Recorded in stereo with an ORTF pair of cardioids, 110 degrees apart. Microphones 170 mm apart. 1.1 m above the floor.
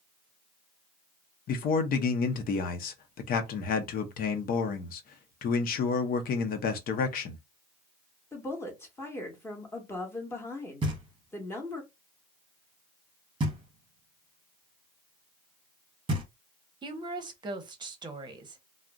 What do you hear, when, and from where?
1.5 s a man speaking: 55° left, 0.7 m
8.3 s a woman speaking: 15° left, 1.2 m
10.8 s knocking: 25° right, 1.0 m
16.8 s a woman speaking: 25° right, 0.8 m